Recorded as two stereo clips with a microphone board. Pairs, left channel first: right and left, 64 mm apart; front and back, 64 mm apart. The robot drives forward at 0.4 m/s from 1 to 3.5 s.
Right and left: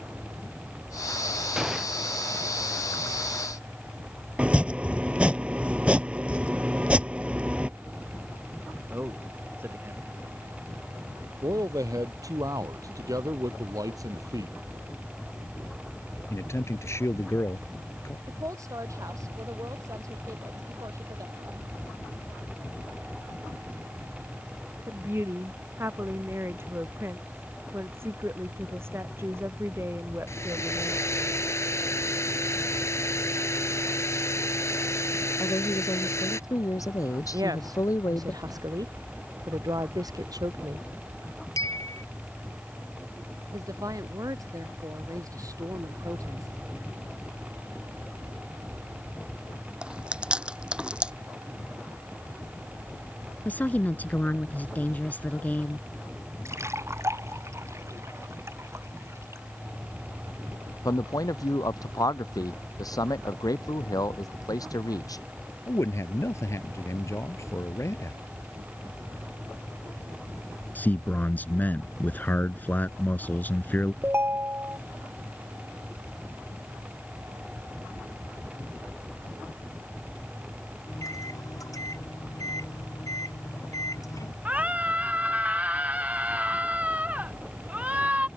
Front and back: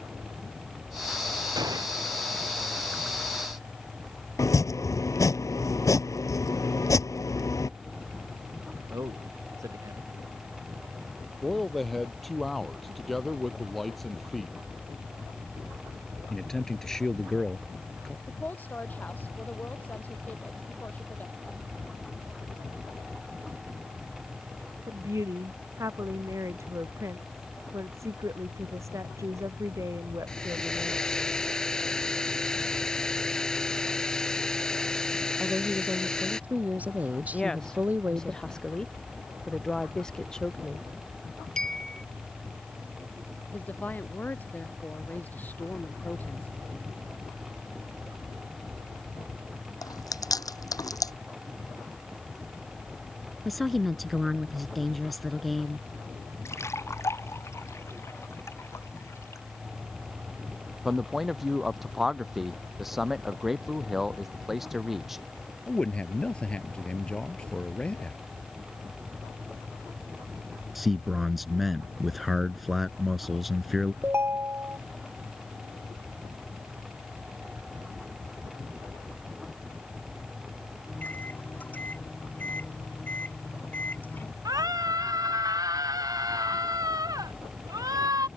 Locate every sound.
1.6 s a gunshot: 175° left
4.4 s chopping: 20° left
8.9 s a man speaking: 145° left
11.4 s a man speaking: 90° left
16.3 s a man speaking: 80° right
18.3 s a woman speaking: 65° left
24.9 s a woman speaking: 140° left
30.3 s a hair dryer: 75° right
35.4 s a woman speaking: 115° right
37.3 s a woman speaking: 80° left
41.6 s a bell: 75° right
43.5 s a woman speaking: 65° left
49.8 s chewing: 15° left
53.5 s a woman speaking: 90° right
56.5 s a splash: 45° left
60.9 s a man speaking: 95° right
65.7 s a man speaking: 70° right
70.8 s a man speaking: 95° right
74.0 s a ringtone: 135° left
80.9 s a microwave: 65° right
84.5 s a scream: 155° left